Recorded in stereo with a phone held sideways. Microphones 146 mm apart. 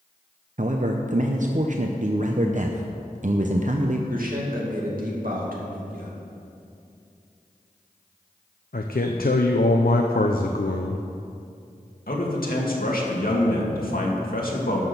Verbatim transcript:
However, the man is fortunate to be rather deaf, and he was in time to be. Uscenda made a deep bow to Emilia. I can't tell you all my parts of Gorham. Out of the tents rushed the young men to find Professor Bone.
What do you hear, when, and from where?
0.6 s a man speaking: 60° right (ahead or behind), 0.6 m
4.1 s a man speaking: 75° right (ahead or behind), 2.5 m
8.7 s a man speaking: 90° left, 0.6 m
12.1 s a man speaking: 85° left, 2 m